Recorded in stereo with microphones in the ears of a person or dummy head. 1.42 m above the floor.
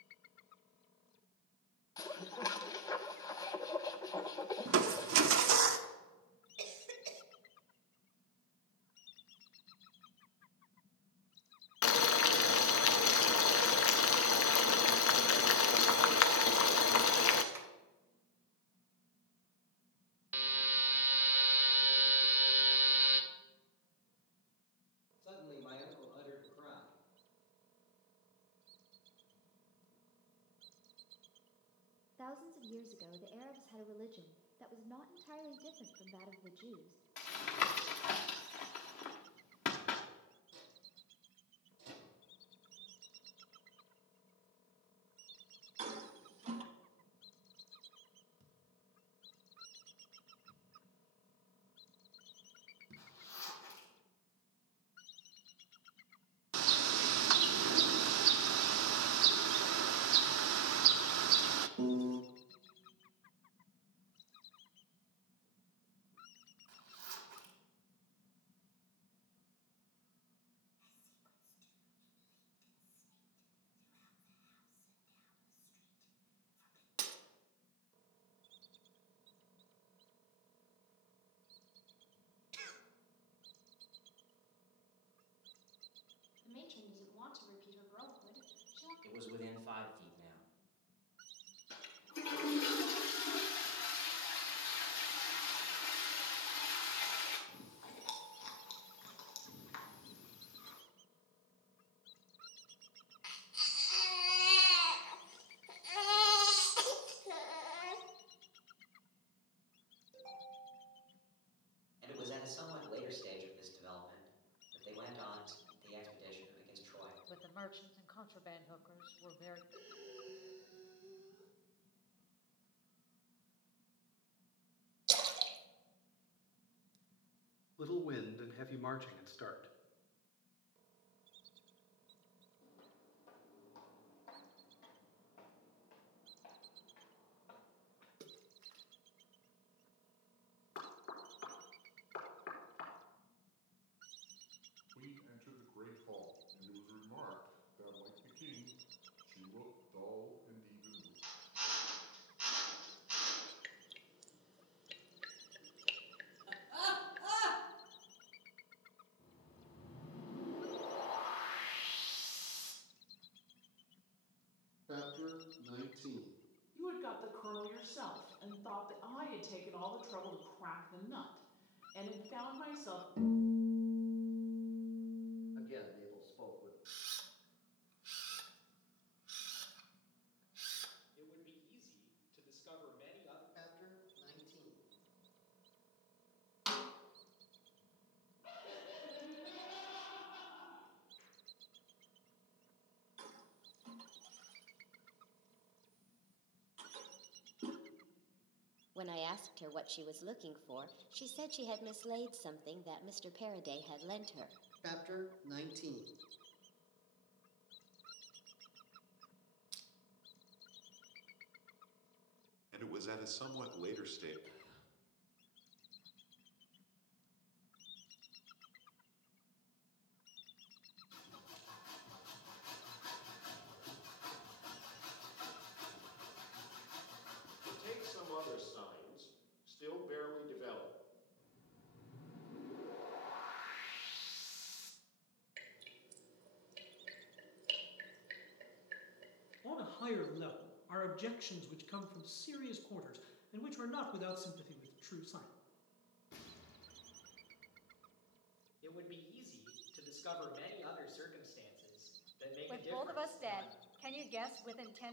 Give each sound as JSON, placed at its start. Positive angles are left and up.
{"t": 2.0, "sound": "dishes clattering", "side_deg": 25, "distance_m": 0.6}
{"t": 4.7, "sound": "crushing", "side_deg": -80, "distance_m": 0.8}
{"t": 6.6, "sound": "a cough", "side_deg": -80, "distance_m": 1.4}
{"t": 11.8, "sound": "boiling", "side_deg": 85, "distance_m": 0.7}
{"t": 17.5, "sound": "tapping", "side_deg": -15, "distance_m": 2.5}
{"t": 20.3, "sound": "a buzzer", "side_deg": -10, "distance_m": 1.2}
{"t": 25.2, "sound": "a man speaking", "side_deg": 40, "distance_m": 4.5}
{"t": 32.2, "sound": "a woman speaking", "side_deg": -10, "distance_m": 0.7}
{"t": 37.2, "sound": "tapping", "side_deg": 50, "distance_m": 1.2}
{"t": 40.5, "sound": "a microwave", "side_deg": -80, "distance_m": 6.0}
{"t": 45.8, "sound": "a toilet flushing", "side_deg": -40, "distance_m": 1.0}
{"t": 48.4, "sound": "a thud", "side_deg": -55, "distance_m": 1.0}
{"t": 53.0, "sound": "a zipper", "side_deg": 20, "distance_m": 5.5}
{"t": 56.5, "sound": "a bird", "side_deg": -75, "distance_m": 0.6}
{"t": 61.8, "sound": "a piano", "side_deg": -60, "distance_m": 1.1}
{"t": 66.7, "sound": "a zipper", "side_deg": -55, "distance_m": 1.7}
{"t": 70.8, "sound": "whispering", "side_deg": 15, "distance_m": 4.0}
{"t": 77.0, "sound": "breaking glass", "side_deg": -50, "distance_m": 0.9}
{"t": 82.5, "sound": "a cough", "side_deg": -65, "distance_m": 1.4}
{"t": 86.4, "sound": "a woman speaking", "side_deg": 40, "distance_m": 3.5}
{"t": 89.0, "sound": "a man speaking", "side_deg": -70, "distance_m": 2.5}
{"t": 91.7, "sound": "a toilet flushing", "side_deg": 65, "distance_m": 4.0}
{"t": 97.5, "sound": "chewing", "side_deg": 75, "distance_m": 1.6}
{"t": 103.2, "sound": "a baby crying", "side_deg": 25, "distance_m": 0.8}
{"t": 110.1, "sound": "a ringtone", "side_deg": -45, "distance_m": 4.5}
{"t": 112.0, "sound": "a man speaking", "side_deg": -30, "distance_m": 5.0}
{"t": 117.3, "sound": "a man speaking", "side_deg": 25, "distance_m": 0.8}
{"t": 119.7, "sound": "breathing", "side_deg": -10, "distance_m": 2.5}
{"t": 125.1, "sound": "a splash", "side_deg": -30, "distance_m": 1.3}
{"t": 127.8, "sound": "a man speaking", "side_deg": 70, "distance_m": 1.4}
{"t": 132.6, "sound": "footsteps", "side_deg": 45, "distance_m": 2.5}
{"t": 138.2, "sound": "a splash", "side_deg": -50, "distance_m": 0.9}
{"t": 140.8, "sound": "knocking", "side_deg": 65, "distance_m": 3.5}
{"t": 144.9, "sound": "a man speaking", "side_deg": -75, "distance_m": 1.3}
{"t": 151.2, "sound": "a drill", "side_deg": -10, "distance_m": 5.0}
{"t": 153.6, "sound": "dripping", "side_deg": 0, "distance_m": 0.9}
{"t": 156.5, "sound": "a scream", "side_deg": -45, "distance_m": 5.0}
{"t": 159.2, "sound": "a whoosh", "side_deg": 40, "distance_m": 1.6}
{"t": 164.9, "sound": "a man speaking", "side_deg": -35, "distance_m": 2.5}
{"t": 166.8, "sound": "a woman speaking", "side_deg": 15, "distance_m": 3.0}
{"t": 173.2, "sound": "a guitar", "side_deg": -60, "distance_m": 2.5}
{"t": 175.6, "sound": "a man speaking", "side_deg": 70, "distance_m": 2.5}
{"t": 176.8, "sound": "a camera shutter", "side_deg": -70, "distance_m": 1.0}
{"t": 181.2, "sound": "a man speaking", "side_deg": 45, "distance_m": 5.0}
{"t": 183.5, "sound": "a man speaking", "side_deg": 50, "distance_m": 5.5}
{"t": 186.7, "sound": "a snare drum", "side_deg": -5, "distance_m": 4.0}
{"t": 188.4, "sound": "laughter", "side_deg": 55, "distance_m": 4.5}
{"t": 193.2, "sound": "a toilet flushing", "side_deg": -40, "distance_m": 0.8}
{"t": 198.9, "sound": "a woman speaking", "side_deg": -35, "distance_m": 0.5}
{"t": 204.8, "sound": "a man speaking", "side_deg": -60, "distance_m": 0.9}
{"t": 209.7, "sound": "crushing", "side_deg": -50, "distance_m": 0.7}
{"t": 212.7, "sound": "a man speaking", "side_deg": -75, "distance_m": 1.2}
{"t": 214.4, "sound": "whispering", "side_deg": -35, "distance_m": 3.5}
{"t": 221.1, "sound": "sawing", "side_deg": 80, "distance_m": 3.5}
{"t": 227.7, "sound": "a man speaking", "side_deg": 30, "distance_m": 4.0}
{"t": 231.4, "sound": "a whoosh", "side_deg": 55, "distance_m": 0.9}
{"t": 235.6, "sound": "dripping", "side_deg": -50, "distance_m": 1.7}
{"t": 239.6, "sound": "a man speaking", "side_deg": 55, "distance_m": 1.3}
{"t": 246.3, "sound": "an explosion", "side_deg": 65, "distance_m": 1.9}
{"t": 248.8, "sound": "a man speaking", "side_deg": 80, "distance_m": 2.5}
{"t": 252.7, "sound": "a woman speaking", "side_deg": -5, "distance_m": 0.6}